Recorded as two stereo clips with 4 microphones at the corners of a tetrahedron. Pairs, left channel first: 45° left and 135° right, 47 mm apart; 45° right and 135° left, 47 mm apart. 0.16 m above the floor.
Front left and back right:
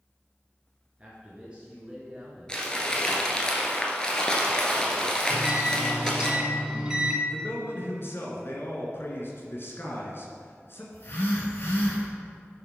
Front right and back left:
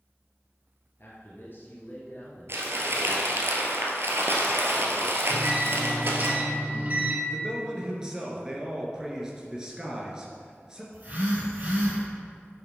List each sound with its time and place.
1.0 s a man speaking: 70° right, 2.5 m; by 3.5 s 50° right, 1.5 m
2.5 s crumpling: 120° left, 1.7 m
5.3 s a microwave: 165° left, 1.5 m
7.3 s a man speaking: 65° left, 2 m
10.9 s a phone buzzing: 90° left, 3.5 m